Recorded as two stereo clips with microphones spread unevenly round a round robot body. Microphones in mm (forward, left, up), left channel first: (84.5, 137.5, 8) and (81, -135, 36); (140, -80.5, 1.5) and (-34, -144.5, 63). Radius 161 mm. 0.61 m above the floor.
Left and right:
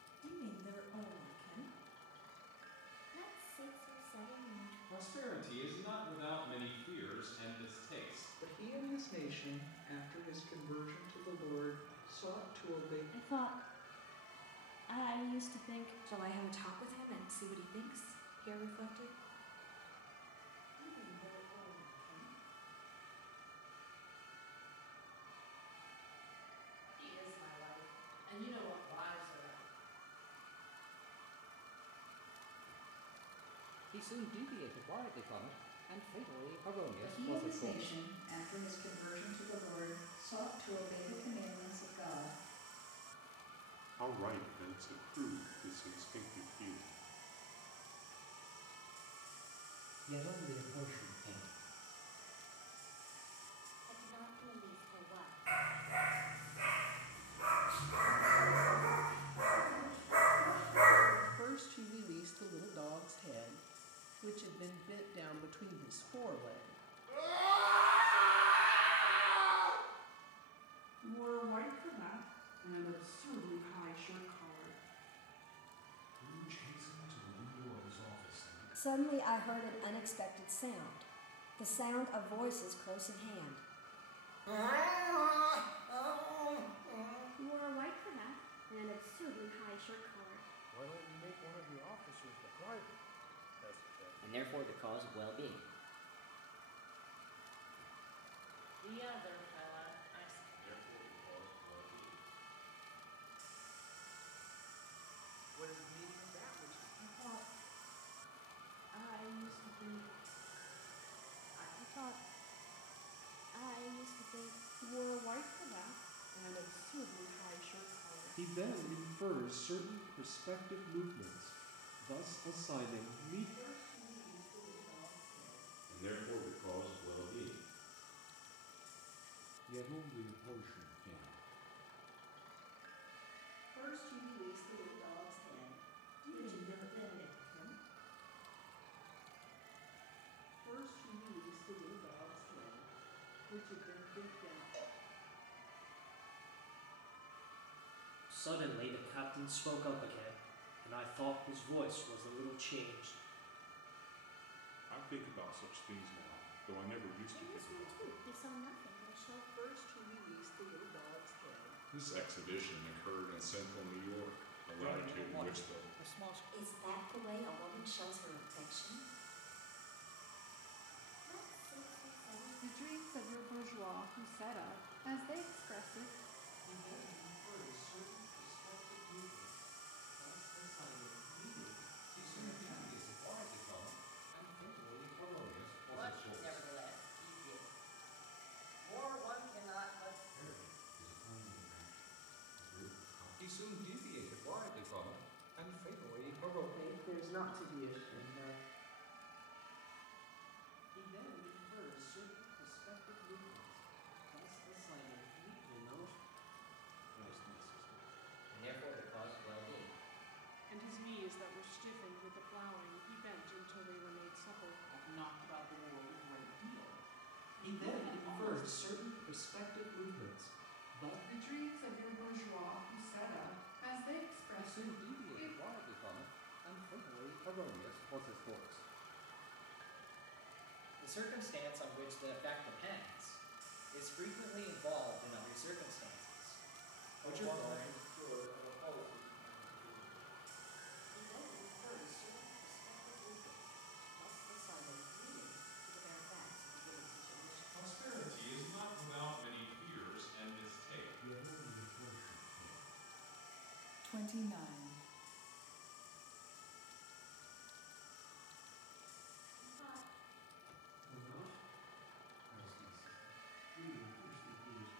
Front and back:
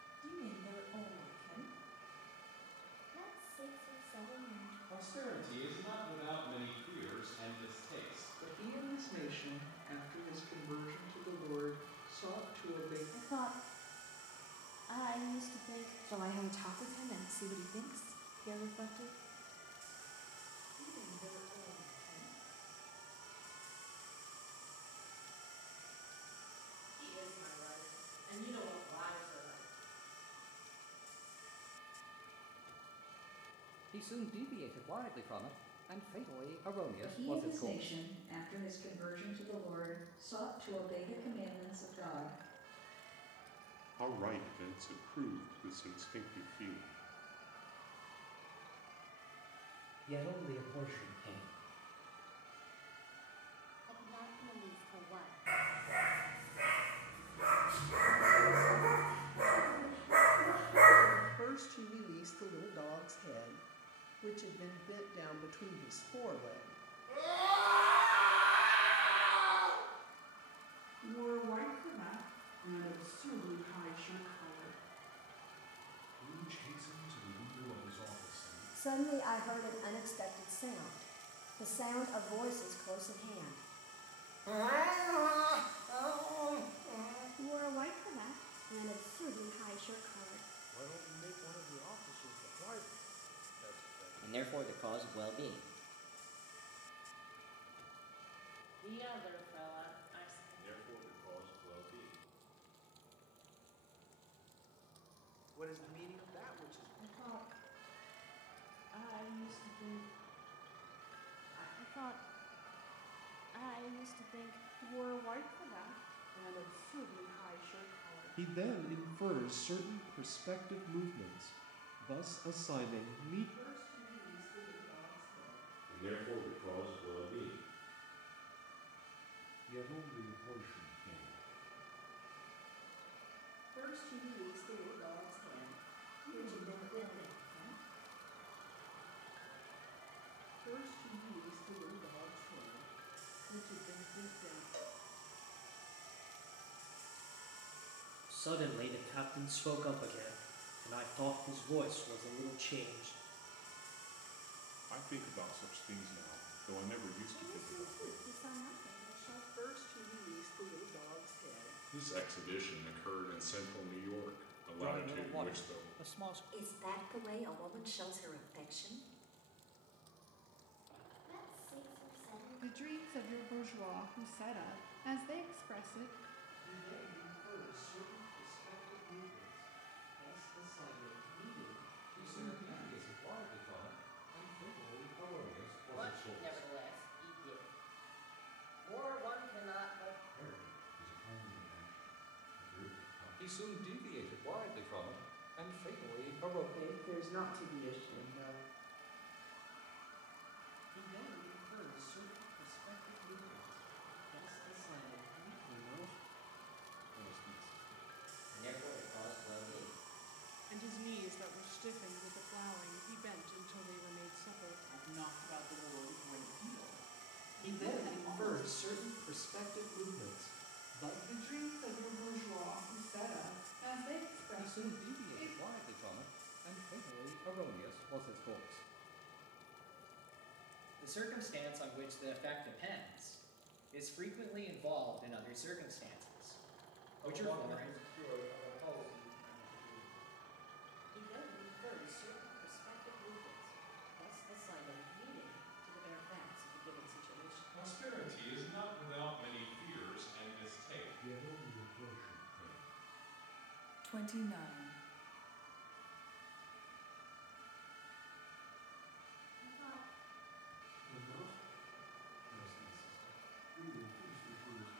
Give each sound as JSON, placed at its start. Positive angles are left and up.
{"t": 0.2, "sound": "a woman speaking", "azimuth_deg": 110, "distance_m": 1.3}
{"t": 3.1, "sound": "a woman speaking", "azimuth_deg": 100, "distance_m": 1.0}
{"t": 4.9, "sound": "a man speaking", "azimuth_deg": 115, "distance_m": 1.4}
{"t": 8.4, "sound": "a woman speaking", "azimuth_deg": 150, "distance_m": 1.3}
{"t": 13.1, "sound": "a woman speaking", "azimuth_deg": 40, "distance_m": 0.8}
{"t": 16.1, "sound": "a woman speaking", "azimuth_deg": -75, "distance_m": 1.5}
{"t": 20.8, "sound": "a woman speaking", "azimuth_deg": -130, "distance_m": 2.5}
{"t": 27.0, "sound": "a woman speaking", "azimuth_deg": 145, "distance_m": 3.5}
{"t": 33.9, "sound": "a man speaking", "azimuth_deg": -45, "distance_m": 0.6}
{"t": 37.0, "sound": "a woman speaking", "azimuth_deg": 120, "distance_m": 3.5}
{"t": 44.0, "sound": "a man speaking", "azimuth_deg": -110, "distance_m": 0.9}
{"t": 50.1, "sound": "a man speaking", "azimuth_deg": -60, "distance_m": 2.5}
{"t": 53.9, "sound": "a woman speaking", "azimuth_deg": -85, "distance_m": 1.5}
{"t": 55.5, "sound": "a dog barking", "azimuth_deg": -130, "distance_m": 3.5}
{"t": 61.4, "sound": "a woman speaking", "azimuth_deg": -20, "distance_m": 0.9}
{"t": 67.1, "sound": "a scream", "azimuth_deg": 180, "distance_m": 2.0}
{"t": 71.0, "sound": "a woman speaking", "azimuth_deg": -135, "distance_m": 2.5}
{"t": 76.2, "sound": "a man speaking", "azimuth_deg": -85, "distance_m": 2.5}
{"t": 78.8, "sound": "a woman speaking", "azimuth_deg": 35, "distance_m": 0.7}
{"t": 84.5, "sound": "crying", "azimuth_deg": -65, "distance_m": 1.2}
{"t": 87.4, "sound": "a woman speaking", "azimuth_deg": -95, "distance_m": 0.7}
{"t": 90.7, "sound": "a man speaking", "azimuth_deg": 30, "distance_m": 0.7}
{"t": 94.2, "sound": "a man speaking", "azimuth_deg": -100, "distance_m": 0.7}
{"t": 98.8, "sound": "a woman speaking", "azimuth_deg": -85, "distance_m": 2.0}
{"t": 100.5, "sound": "a man speaking", "azimuth_deg": -100, "distance_m": 1.9}
{"t": 105.5, "sound": "a man speaking", "azimuth_deg": -65, "distance_m": 1.6}
{"t": 107.0, "sound": "a woman speaking", "azimuth_deg": -80, "distance_m": 1.2}
{"t": 111.8, "sound": "a woman speaking", "azimuth_deg": -15, "distance_m": 0.5}
{"t": 114.8, "sound": "a woman speaking", "azimuth_deg": 55, "distance_m": 0.7}
{"t": 118.4, "sound": "a man speaking", "azimuth_deg": -130, "distance_m": 0.6}
{"t": 123.5, "sound": "a woman speaking", "azimuth_deg": 165, "distance_m": 2.5}
{"t": 125.9, "sound": "a man speaking", "azimuth_deg": 135, "distance_m": 1.2}
{"t": 129.7, "sound": "a man speaking", "azimuth_deg": 45, "distance_m": 0.9}
{"t": 133.8, "sound": "a woman speaking", "azimuth_deg": -125, "distance_m": 2.5}
{"t": 136.2, "sound": "a woman speaking", "azimuth_deg": 110, "distance_m": 1.1}
{"t": 140.7, "sound": "a woman speaking", "azimuth_deg": -155, "distance_m": 1.0}
{"t": 144.7, "sound": "a cowbell", "azimuth_deg": -140, "distance_m": 0.8}
{"t": 148.3, "sound": "a man speaking", "azimuth_deg": -120, "distance_m": 0.9}
{"t": 154.9, "sound": "a man speaking", "azimuth_deg": -130, "distance_m": 0.9}
{"t": 157.3, "sound": "a woman speaking", "azimuth_deg": 95, "distance_m": 0.7}
{"t": 159.6, "sound": "a woman speaking", "azimuth_deg": -60, "distance_m": 1.3}
{"t": 161.9, "sound": "a man speaking", "azimuth_deg": -55, "distance_m": 2.5}
{"t": 164.8, "sound": "a man speaking", "azimuth_deg": -90, "distance_m": 0.6}
{"t": 166.5, "sound": "a woman speaking", "azimuth_deg": -70, "distance_m": 2.5}
{"t": 171.3, "sound": "a woman speaking", "azimuth_deg": 175, "distance_m": 2.5}
{"t": 172.6, "sound": "a woman speaking", "azimuth_deg": -160, "distance_m": 0.7}
{"t": 176.6, "sound": "a man speaking", "azimuth_deg": 150, "distance_m": 3.0}
{"t": 182.2, "sound": "a man speaking", "azimuth_deg": 120, "distance_m": 2.5}
{"t": 185.9, "sound": "a man speaking", "azimuth_deg": -85, "distance_m": 2.5}
{"t": 190.3, "sound": "a man speaking", "azimuth_deg": 130, "distance_m": 4.0}
{"t": 193.4, "sound": "a man speaking", "azimuth_deg": -60, "distance_m": 1.9}
{"t": 196.8, "sound": "a woman speaking", "azimuth_deg": -175, "distance_m": 1.7}
{"t": 200.9, "sound": "a man speaking", "azimuth_deg": -135, "distance_m": 1.1}
{"t": 205.6, "sound": "a man speaking", "azimuth_deg": -105, "distance_m": 1.1}
{"t": 208.5, "sound": "a man speaking", "azimuth_deg": 155, "distance_m": 2.0}
{"t": 210.7, "sound": "a woman speaking", "azimuth_deg": -125, "distance_m": 0.7}
{"t": 214.9, "sound": "a woman speaking", "azimuth_deg": -120, "distance_m": 1.6}
{"t": 217.6, "sound": "a man speaking", "azimuth_deg": -60, "distance_m": 2.5}
{"t": 221.3, "sound": "a woman speaking", "azimuth_deg": 135, "distance_m": 1.6}
{"t": 224.6, "sound": "a man speaking", "azimuth_deg": -155, "distance_m": 0.6}
{"t": 231.0, "sound": "a man speaking", "azimuth_deg": -115, "distance_m": 1.5}
{"t": 237.2, "sound": "a man speaking", "azimuth_deg": -135, "distance_m": 3.0}
{"t": 241.1, "sound": "a man speaking", "azimuth_deg": -115, "distance_m": 3.0}
{"t": 247.7, "sound": "a man speaking", "azimuth_deg": -160, "distance_m": 4.0}
{"t": 251.2, "sound": "a man speaking", "azimuth_deg": 120, "distance_m": 4.0}
{"t": 254.0, "sound": "a woman speaking", "azimuth_deg": -30, "distance_m": 1.2}
{"t": 259.6, "sound": "a woman speaking", "azimuth_deg": -145, "distance_m": 4.0}
{"t": 261.0, "sound": "a man speaking", "azimuth_deg": 155, "distance_m": 3.5}